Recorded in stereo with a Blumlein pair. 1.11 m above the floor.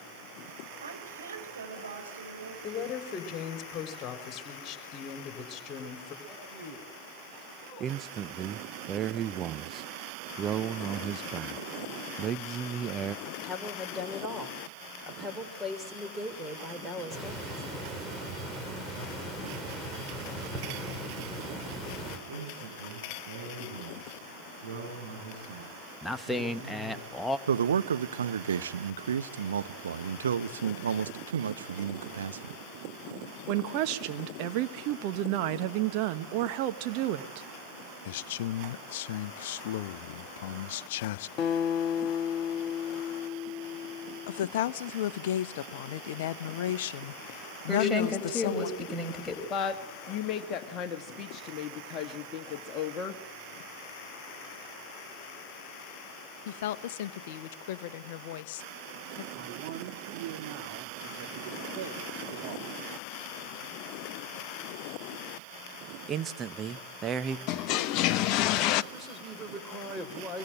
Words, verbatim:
The letter for Jane's post office reached the end of its journey for Instantly, there he was, thrown on his back, legs in the air. Pebble had done it all. A pebble placed in the gateway by Bella's hands. Nothing at all. So the work of the congregation increased and multiplied until it seemed almost too much for human capacity. When questioned, every pupil denied having done or helped to do it. His chin sank slowly upon his chest. Of the thousands who have gazed upon it in admiration, Grushenka too was beginning to get but you make that kind of speech to me because you think it's over. He felt the sympathy which quivered in her voice. Instantly, there he... This is neither the cry of life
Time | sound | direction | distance
0.8 | a woman speaking | 70° right | 6.5 m
2.6 | a woman speaking | 30° left | 4 m
6.2 | a man speaking | 25° right | 8 m
7.8 | a man speaking | 30° right | 0.6 m
13.2 | a woman speaking | 5° right | 3.5 m
17.1 | a hiss | 15° right | 4 m
22.3 | a man speaking | 55° right | 9 m
26.0 | a man speaking | 5° left | 1.2 m
27.5 | a man speaking | 65° right | 1.0 m
33.5 | a woman speaking | 45° right | 1.4 m
38.0 | a man speaking | 55° left | 0.5 m
41.4 | a guitar | 35° left | 1.0 m
44.3 | a woman speaking | 55° left | 0.7 m
47.7 | a woman speaking | 5° left | 5 m
49.5 | a woman speaking | 30° left | 1.5 m
56.5 | a woman speaking | 50° left | 0.9 m
59.3 | a man speaking | 45° right | 3 m
66.1 | a man speaking | 25° right | 0.9 m
67.5 | a toilet flushing | 40° left | 0.6 m
68.9 | a man speaking | 15° right | 5 m